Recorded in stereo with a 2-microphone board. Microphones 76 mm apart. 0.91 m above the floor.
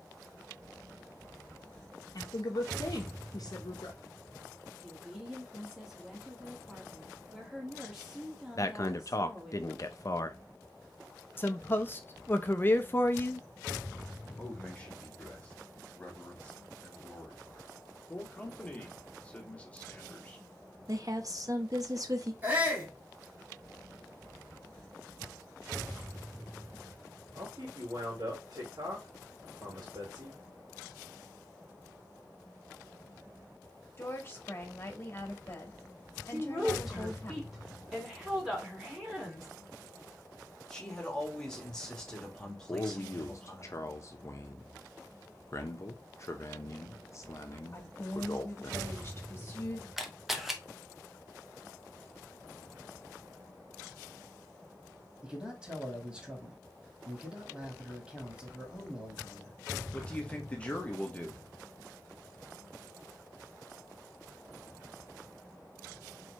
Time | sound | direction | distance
2.1 | a woman speaking | 55° left (ahead or behind) | 0.8 m
4.8 | a woman speaking | 10° right (ahead or behind) | 1.9 m
8.6 | a man speaking | 45° left (ahead or behind) | 0.6 m
11.4 | a man speaking | 30° left (ahead or behind) | 0.6 m
14.4 | a man speaking | 15° left (ahead or behind) | 2.5 m
18.1 | a man speaking | 15° left (ahead or behind) | 1.4 m
20.9 | a woman speaking | 50° right (ahead or behind) | 0.8 m
22.4 | a shout | 25° right (ahead or behind) | 1.7 m
27.4 | a man speaking | 55° right (ahead or behind) | 2.0 m
34.0 | a woman speaking | 30° left (ahead or behind) | 1.5 m
36.3 | a woman speaking | 5° right (ahead or behind) | 2.5 m
40.7 | a man speaking | 10° left (ahead or behind) | 1.9 m
42.7 | a man speaking | 40° left (ahead or behind) | 0.9 m
47.7 | a woman speaking | 30° left (ahead or behind) | 1.5 m
50.0 | a camera shutter | 5° right (ahead or behind) | 0.8 m
55.2 | a man speaking | 15° right (ahead or behind) | 1.5 m
59.9 | a man speaking | 20° left (ahead or behind) | 0.9 m